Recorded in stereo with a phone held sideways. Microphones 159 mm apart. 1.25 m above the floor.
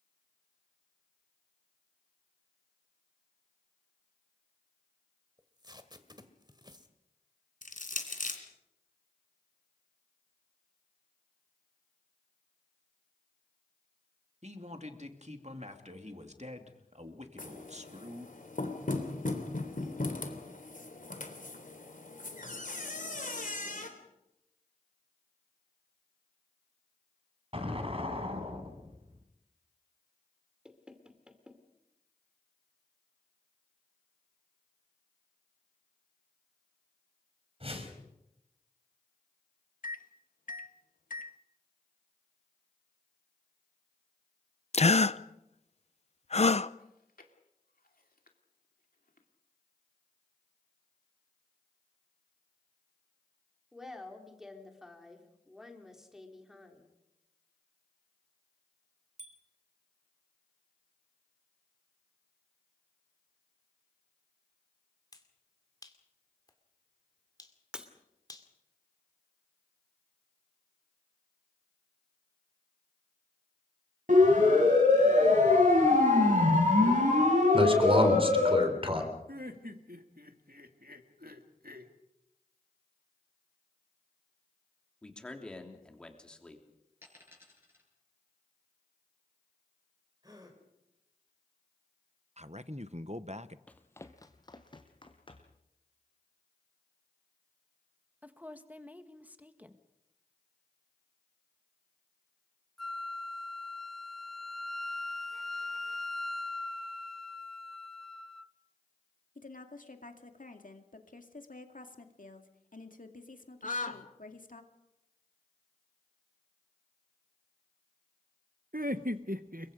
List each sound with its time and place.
5.4 s tape being pulled: 25° right (ahead or behind), 1.8 m
7.6 s crushing: 60° left (ahead or behind), 3 m
14.4 s a man speaking: 50° right (ahead or behind), 2.5 m
17.4 s knocking: 60° left (ahead or behind), 3.5 m
27.5 s an explosion: 40° right (ahead or behind), 3 m
30.6 s knocking: 5° right (ahead or behind), 2.5 m
37.6 s a whoosh: 40° right (ahead or behind), 4 m
39.8 s a microwave: 65° left (ahead or behind), 0.9 m
44.7 s a gasp: 45° left (ahead or behind), 0.6 m
46.8 s chewing: 75° left (ahead or behind), 2.5 m
53.7 s a woman speaking: centre (ahead or behind), 4 m
59.2 s a bicycle bell: 50° right (ahead or behind), 2.5 m
65.1 s a finger snap: 25° left (ahead or behind), 2.5 m
67.7 s breaking glass: 5° right (ahead or behind), 2.5 m
74.1 s a siren: 55° right (ahead or behind), 8 m
77.5 s a man speaking: 40° right (ahead or behind), 4 m
79.3 s laughter: 75° right (ahead or behind), 2.5 m
85.0 s a man speaking: 5° left (ahead or behind), 3.5 m
87.0 s a dropped coin: 15° right (ahead or behind), 8 m
90.2 s a gasp: 25° right (ahead or behind), 4 m
92.4 s a man speaking: 45° right (ahead or behind), 0.9 m
93.7 s running footsteps: 10° left (ahead or behind), 1.3 m; by 95.6 s 35° left (ahead or behind), 3 m
98.2 s a woman speaking: 10° right (ahead or behind), 1.6 m
102.8 s a flute: centre (ahead or behind), 0.6 m
109.3 s a woman speaking: 60° left (ahead or behind), 2.5 m
113.6 s a scream: 55° left (ahead or behind), 2.5 m
118.7 s laughter: 65° right (ahead or behind), 0.7 m